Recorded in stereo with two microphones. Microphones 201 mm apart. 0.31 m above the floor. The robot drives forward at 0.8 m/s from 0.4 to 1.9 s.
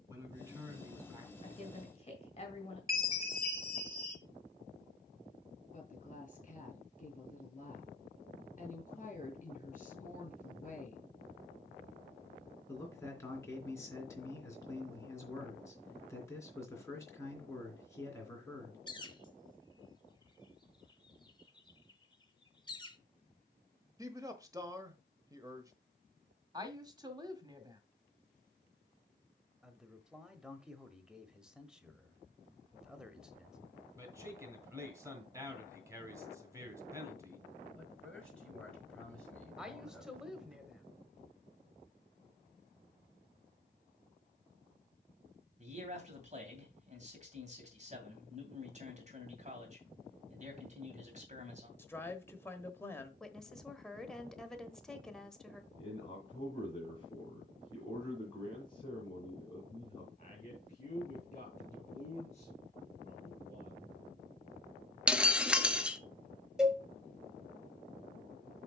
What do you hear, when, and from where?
0.1 s a man speaking: 15° right (ahead or behind), 3 m
1.4 s a woman speaking: 35° left (ahead or behind), 1.7 m; by 2.8 s 30° left (ahead or behind), 1.8 m
2.9 s a chime: 80° right, 2.5 m
5.7 s a woman speaking: 40° left (ahead or behind), 3.5 m
12.7 s a man speaking: 15° left (ahead or behind), 3 m
18.9 s a bird: 20° left (ahead or behind), 0.8 m
24.0 s a man speaking: 15° right (ahead or behind), 1.0 m
26.5 s a woman speaking: 20° right (ahead or behind), 1.4 m
29.6 s a man speaking: 5° right (ahead or behind), 1.0 m
34.0 s a man speaking: 15° right (ahead or behind), 2 m
37.8 s a man speaking: 5° left (ahead or behind), 5 m
39.6 s a woman speaking: 5° right (ahead or behind), 1.3 m
45.6 s a man speaking: 35° right (ahead or behind), 2.5 m
51.8 s a man speaking: 10° left (ahead or behind), 1.0 m
53.2 s a woman speaking: 5° left (ahead or behind), 1.0 m
55.8 s a man speaking: 25° left (ahead or behind), 2.5 m
60.2 s a man speaking: 35° left (ahead or behind), 3 m
65.1 s breaking glass: 5° right (ahead or behind), 0.5 m
66.6 s a cowbell: 5° right (ahead or behind), 1.1 m